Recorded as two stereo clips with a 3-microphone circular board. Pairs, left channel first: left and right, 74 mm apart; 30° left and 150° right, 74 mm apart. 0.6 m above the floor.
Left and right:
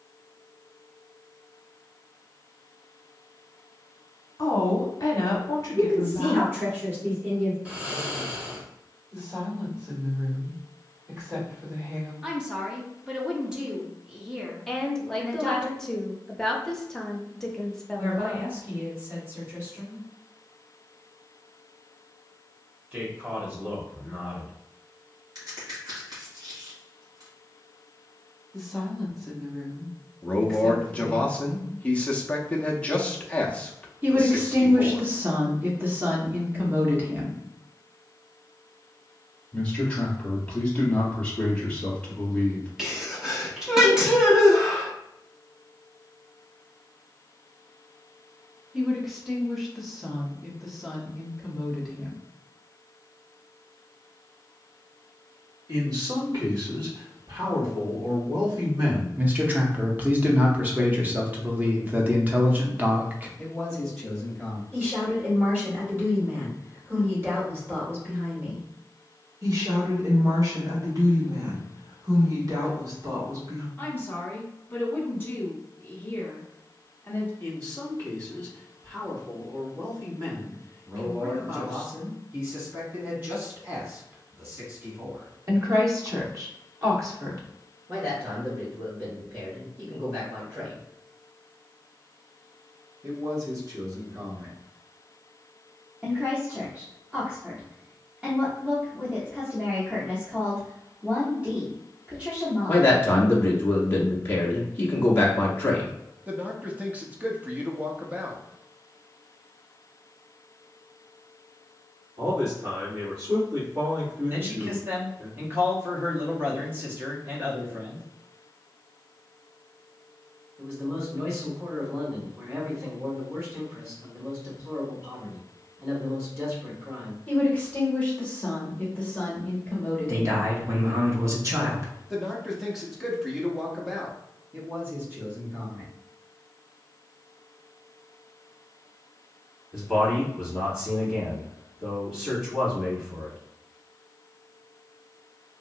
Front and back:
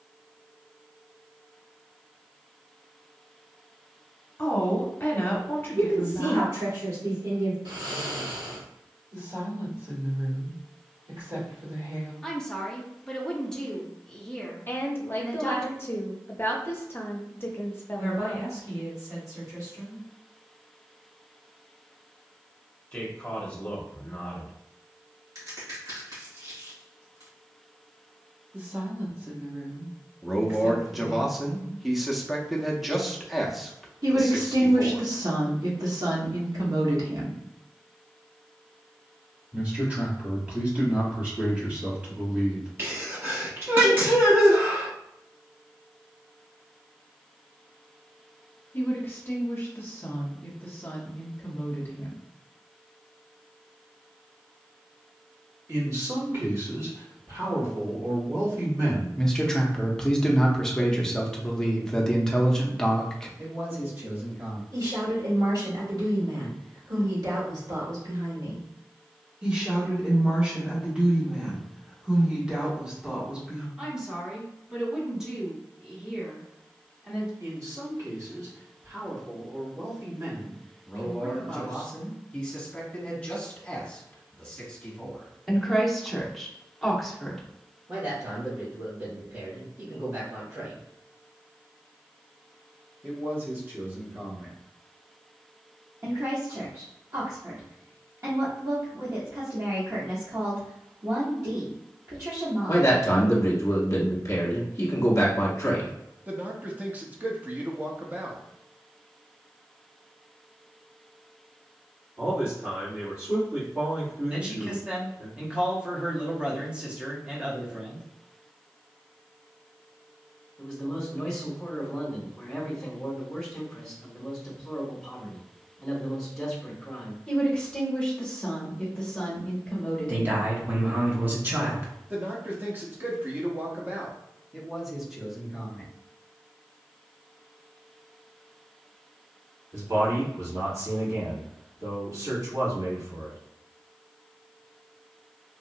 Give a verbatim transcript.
You can see how treacherous these Indians. I'm sorry, but it wouldn't do here. And like the, the last two, about this time Dickens fell in love. Whereby ask ye, said Sir Tristram. Jake caught his look and nodded. The silence in the room. Robard Javasan, he suspected, had just asked. He would extinguish the sun if the sun incommoded him. Mister Trapper, please do not persuade yourself to believe. He would extinguish the sun if the sun incommoded him. In some cases, powerful or wealthy men... Mister Trapper, please do not persuade yourself to believe that the intelligent dog... It was his chosen calm. He shouted in Martian at the duty man, whom he doubtless thought was behind me. He shouted in Martian at the duty man, whom he doubtless thought was behind... I'm sorry, but it wouldn't do here. And it... In some cases, powerful or wealthy men... Robard Javasan, he suspected, had just asked the sixty-four. And Christchurch, Oxford. By that time the bridge will have been repaired and he can go back by train. It was his chosen calmly. And Christchurch, Oxford. And what the book with its customary curtness called one D, Patricia Maud. By that time the bridge will have been repaired and he can go back by train. The doctor thinks it's good for you to walk about. All this time they were swiftly falling through then the Then she kissed them and called for her little brother and sister and other friend. It was the most noisome quarter of London, where everything wore the worst impress of the most deplorable poverty and of the most desperate crime. He would extinguish the sun if the sun incommoded him. They died when Muhammad was a child. The doctor thinks it's good for you to walk about. It was his chosen calmly. His body was not seen again, though search was made for it.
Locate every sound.
4.4 s a woman speaking: 80° left, 1.0 m
5.8 s a woman speaking: 145° right, 1.4 m
7.7 s snoring: 160° right, 0.8 m
9.1 s a woman speaking: 140° right, 2.0 m
12.2 s a woman speaking: 35° right, 0.7 m
14.7 s a woman speaking: 15° left, 0.6 m
18.0 s a woman speaking: 140° right, 1.5 m
22.9 s a man speaking: 35° right, 1.0 m
25.4 s a crack: 110° right, 1.9 m
28.5 s a woman speaking: straight behind, 0.8 m
30.2 s a man speaking: 125° left, 0.5 m
34.0 s a woman speaking: 145° right, 1.0 m
39.5 s a man speaking: 160° left, 1.3 m
42.8 s a sneeze: 165° right, 0.7 m
48.7 s a woman speaking: straight ahead, 0.9 m
55.7 s a man speaking: 105° right, 1.9 m
59.2 s a man speaking: 45° right, 0.7 m
63.4 s a man speaking: 170° left, 1.2 m
64.7 s a woman speaking: 145° right, 2.0 m
69.4 s a woman speaking: 75° right, 1.4 m
73.8 s a woman speaking: 135° left, 1.2 m
77.4 s a man speaking: 110° right, 1.9 m
80.9 s a man speaking: 45° right, 1.9 m
85.5 s a woman speaking: 60° right, 0.9 m
87.9 s a man speaking: 115° right, 1.6 m
93.0 s a man speaking: 95° right, 1.2 m
96.0 s a woman speaking: 155° right, 1.0 m
102.7 s a man speaking: 45° left, 0.8 m
106.3 s a man speaking: 125° right, 0.6 m
112.2 s a man speaking: 95° right, 1.7 m
114.3 s a man speaking: 90° right, 0.9 m
120.6 s a man speaking: 50° right, 1.4 m
127.3 s a woman speaking: 80° left, 1.1 m
130.1 s a man speaking: 100° right, 0.9 m
132.1 s a man speaking: 175° right, 0.8 m
134.5 s a man speaking: 65° right, 1.0 m
139.7 s a man speaking: 165° right, 1.8 m